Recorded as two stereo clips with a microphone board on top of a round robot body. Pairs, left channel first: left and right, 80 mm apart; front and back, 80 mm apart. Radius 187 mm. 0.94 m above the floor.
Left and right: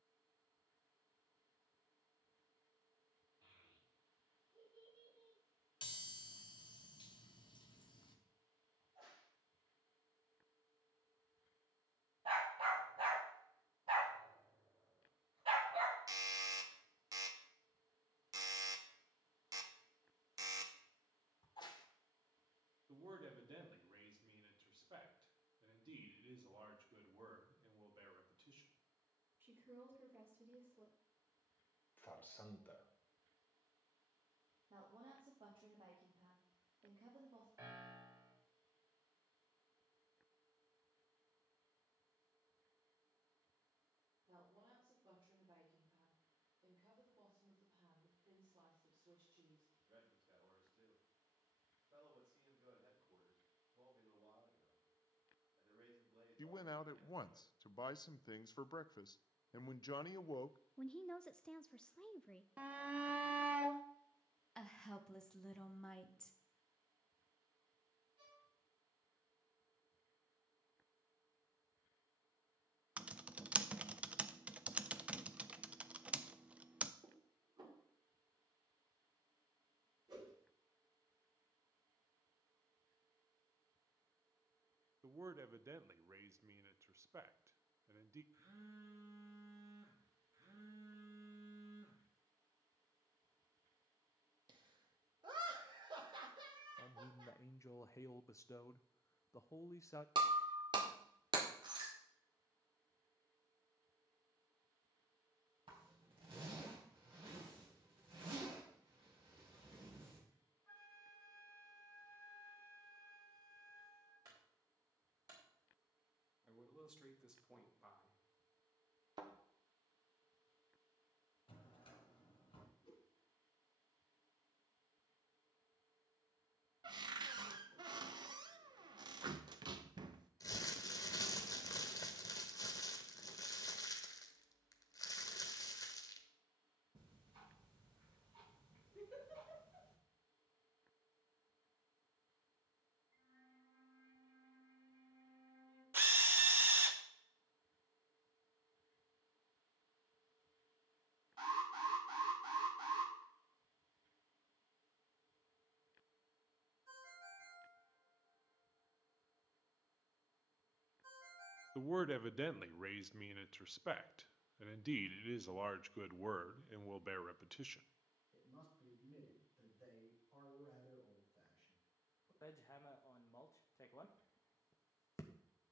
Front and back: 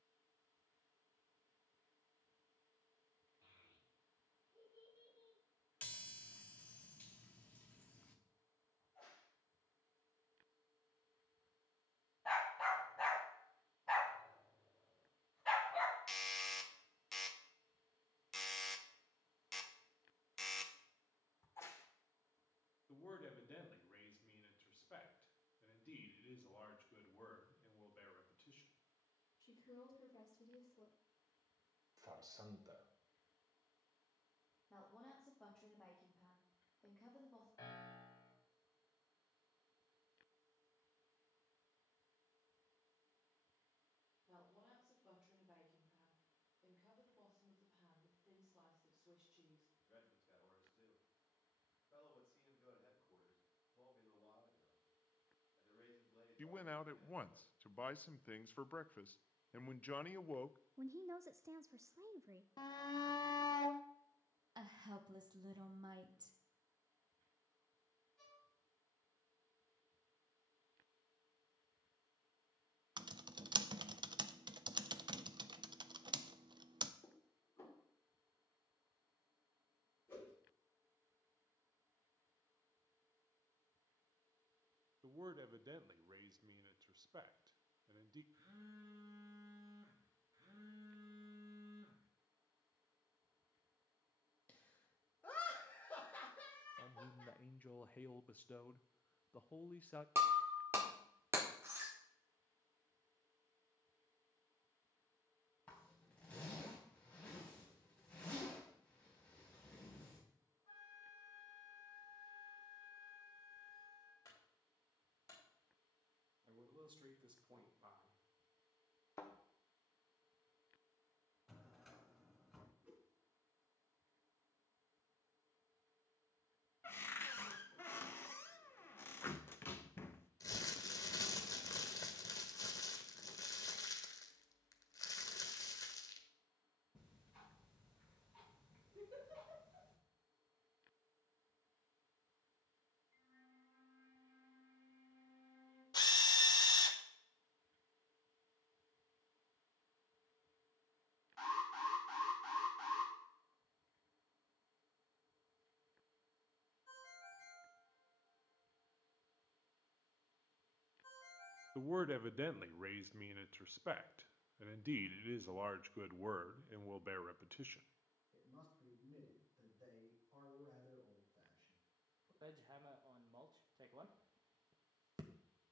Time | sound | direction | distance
3.4 | a child speaking | 130° right | 6.5 m
5.8 | a chime | 70° left | 1.1 m
8.8 | a crack | 75° right | 5.5 m
12.2 | a dog barking | 80° right | 1.9 m
16.1 | a doorbell | 85° right | 1.4 m
21.4 | a crack | 60° left | 1.1 m
22.9 | a man speaking | 70° right | 2.5 m
29.4 | a woman speaking | 30° right | 4.5 m
32.0 | a man speaking | 155° left | 1.3 m
34.7 | a woman speaking | 85° right | 2.5 m
37.6 | a piano | 45° right | 5.5 m
44.3 | a woman speaking | 100° right | 4 m
49.9 | a man speaking | 75° right | 6 m
56.4 | a man speaking | 70° left | 0.5 m
60.8 | a woman speaking | 165° left | 0.6 m
62.6 | a shout | 20° right | 1.0 m
64.5 | a woman speaking | 170° left | 1.3 m
68.2 | a violin | 85° right | 5 m
73.0 | typing on a keyboard | 165° right | 0.6 m
77.0 | dishes clattering | 55° right | 2.5 m
80.1 | a whoosh | 60° right | 5 m
85.0 | a man speaking | 145° right | 0.5 m
88.3 | a phone buzzing | 140° right | 1.8 m
94.5 | laughter | 70° right | 2 m
96.8 | a man speaking | 60° left | 0.6 m
100.2 | breaking glass | 120° right | 1.8 m
105.7 | a zipper | 75° right | 3.5 m
110.7 | a flute | 20° left | 0.9 m
114.2 | a clunk | 50° right | 4 m
116.4 | a man speaking | 170° right | 2 m
119.2 | a thud | 60° right | 1.0 m
121.5 | a drawer | 95° left | 2 m
122.8 | a whoosh | 110° left | 3.5 m
126.8 | a cupboard door | 60° right | 0.7 m
130.4 | crumpling | 45° left | 1.2 m
136.9 | ticking | 100° right | 7 m
138.9 | a giggle | 170° right | 4.5 m
143.1 | a flute | 135° right | 3 m
145.9 | a drill | 30° right | 1.1 m
151.4 | an alarm | 85° right | 7 m
156.9 | a ringtone | 45° right | 7 m
161.8 | a man speaking | 170° right | 0.6 m
168.3 | a man speaking | 150° right | 6.5 m
172.4 | hammering | 145° left | 0.6 m